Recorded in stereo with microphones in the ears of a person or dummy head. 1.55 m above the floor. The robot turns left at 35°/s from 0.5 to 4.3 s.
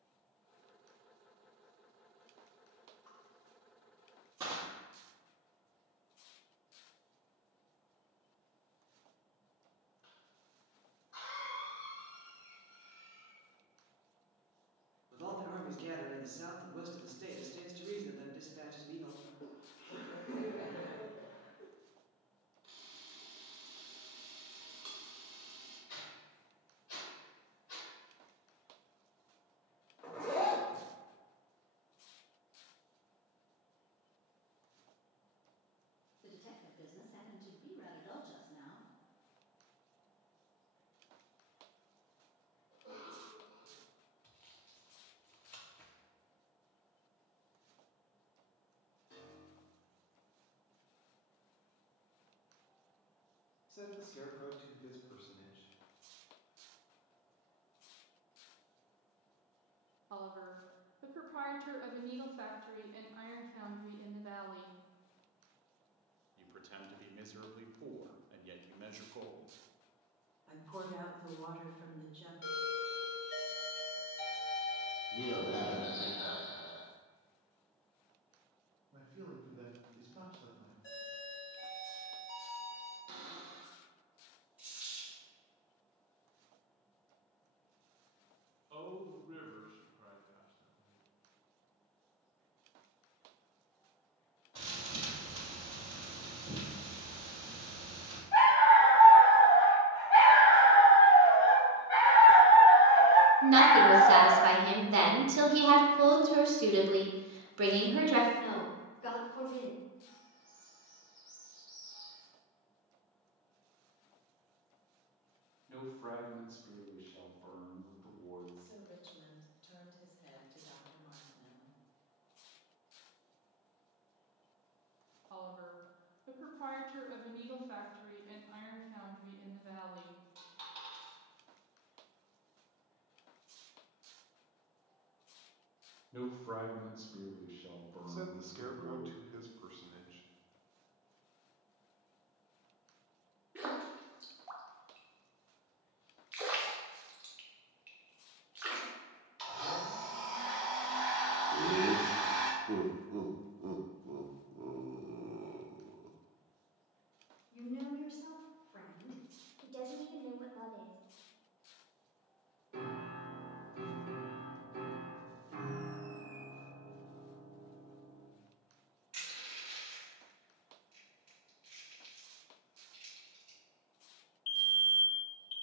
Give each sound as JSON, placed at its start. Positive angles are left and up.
{"t": 3.1, "sound": "crushing", "side_deg": 5, "distance_m": 0.7}
{"t": 10.0, "sound": "a cough", "side_deg": 80, "distance_m": 1.3}
{"t": 15.1, "sound": "a man speaking", "side_deg": -60, "distance_m": 1.1}
{"t": 19.2, "sound": "laughter", "side_deg": 45, "distance_m": 0.7}
{"t": 22.6, "sound": "a camera shutter", "side_deg": -30, "distance_m": 0.7}
{"t": 25.9, "sound": "a whoosh", "side_deg": 75, "distance_m": 1.4}
{"t": 30.0, "sound": "a zipper", "side_deg": 5, "distance_m": 0.6}
{"t": 36.2, "sound": "a woman speaking", "side_deg": 40, "distance_m": 1.0}
{"t": 42.7, "sound": "a cough", "side_deg": -35, "distance_m": 1.5}
{"t": 44.2, "sound": "sawing", "side_deg": 5, "distance_m": 0.7}
{"t": 49.1, "sound": "a piano", "side_deg": 60, "distance_m": 1.5}
{"t": 53.7, "sound": "a man speaking", "side_deg": 40, "distance_m": 0.8}
{"t": 60.1, "sound": "a woman speaking", "side_deg": -70, "distance_m": 0.5}
{"t": 66.4, "sound": "a man speaking", "side_deg": -70, "distance_m": 0.6}
{"t": 70.5, "sound": "a woman speaking", "side_deg": -5, "distance_m": 1.3}
{"t": 72.4, "sound": "a doorbell", "side_deg": 65, "distance_m": 1.1}
{"t": 78.9, "sound": "a man speaking", "side_deg": -25, "distance_m": 1.3}
{"t": 80.8, "sound": "a doorbell", "side_deg": 70, "distance_m": 1.5}
{"t": 83.1, "sound": "a cupboard door", "side_deg": -45, "distance_m": 0.9}
{"t": 84.6, "sound": "a dropped coin", "side_deg": -10, "distance_m": 1.3}
{"t": 88.7, "sound": "a man speaking", "side_deg": -40, "distance_m": 1.4}
{"t": 94.5, "sound": "a thud", "side_deg": -35, "distance_m": 1.7}
{"t": 98.3, "sound": "a dog barking", "side_deg": 20, "distance_m": 1.5}
{"t": 103.4, "sound": "a woman speaking", "side_deg": -90, "distance_m": 0.8}
{"t": 108.3, "sound": "a woman speaking", "side_deg": 45, "distance_m": 1.4}
{"t": 110.1, "sound": "a bird", "side_deg": 50, "distance_m": 1.3}
{"t": 115.7, "sound": "a man speaking", "side_deg": 15, "distance_m": 1.8}
{"t": 118.5, "sound": "a woman speaking", "side_deg": 40, "distance_m": 1.3}
{"t": 125.3, "sound": "a woman speaking", "side_deg": -50, "distance_m": 0.8}
{"t": 130.3, "sound": "a dropped coin", "side_deg": -50, "distance_m": 1.6}
{"t": 136.1, "sound": "a man speaking", "side_deg": -15, "distance_m": 0.7}
{"t": 138.1, "sound": "a man speaking", "side_deg": -40, "distance_m": 0.5}
{"t": 143.6, "sound": "a splash", "side_deg": -10, "distance_m": 0.6}
{"t": 149.4, "sound": "a blender", "side_deg": 0, "distance_m": 1.4}
{"t": 151.5, "sound": "laughter", "side_deg": -45, "distance_m": 0.6}
{"t": 157.5, "sound": "a woman speaking", "side_deg": 40, "distance_m": 1.7}
{"t": 159.6, "sound": "a woman speaking", "side_deg": -25, "distance_m": 0.9}
{"t": 162.7, "sound": "a piano", "side_deg": -55, "distance_m": 1.0}
{"t": 169.1, "sound": "crushing", "side_deg": -40, "distance_m": 1.4}
{"t": 174.5, "sound": "a fire alarm", "side_deg": 35, "distance_m": 1.8}